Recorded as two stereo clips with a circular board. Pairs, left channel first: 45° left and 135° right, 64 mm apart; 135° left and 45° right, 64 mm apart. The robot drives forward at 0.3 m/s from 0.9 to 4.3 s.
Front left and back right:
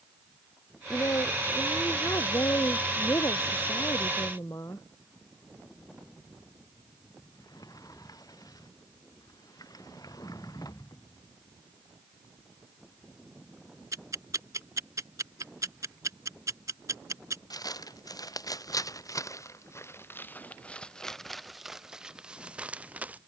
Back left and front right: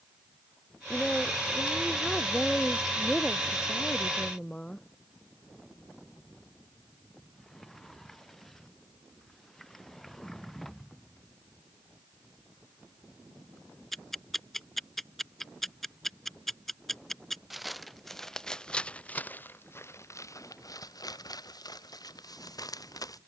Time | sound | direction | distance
0.9 | a woman speaking | 60° left | ?
7.2 | a sliding door | 50° left | ?
13.9 | ticking | 140° right | ?
17.5 | footsteps | 45° left | ?